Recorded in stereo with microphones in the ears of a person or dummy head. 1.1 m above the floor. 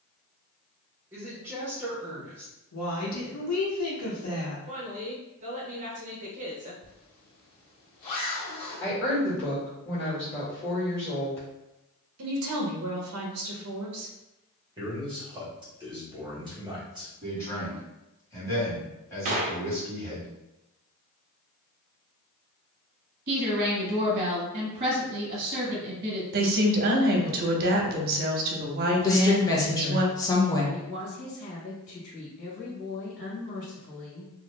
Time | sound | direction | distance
1.1 | a woman speaking | 15° right (ahead or behind) | 1.2 m
2.7 | a woman speaking | 85° left | 0.9 m
4.7 | a woman speaking | 40° right (ahead or behind) | 1.0 m
6.8 | a zipper | 50° left (ahead or behind) | 1.1 m
8.8 | a woman speaking | 15° left (ahead or behind) | 1.6 m
12.2 | a woman speaking | 75° right (ahead or behind) | 0.7 m
14.8 | a man speaking | 25° right (ahead or behind) | 1.4 m
17.2 | a man speaking | 15° left (ahead or behind) | 1.8 m
19.2 | a gunshot | 40° right (ahead or behind) | 0.7 m
23.3 | a woman speaking | 35° right (ahead or behind) | 1.1 m
26.3 | a woman speaking | 50° right (ahead or behind) | 0.8 m
29.0 | a woman speaking | 15° left (ahead or behind) | 0.7 m
30.7 | a woman speaking | 35° left (ahead or behind) | 1.4 m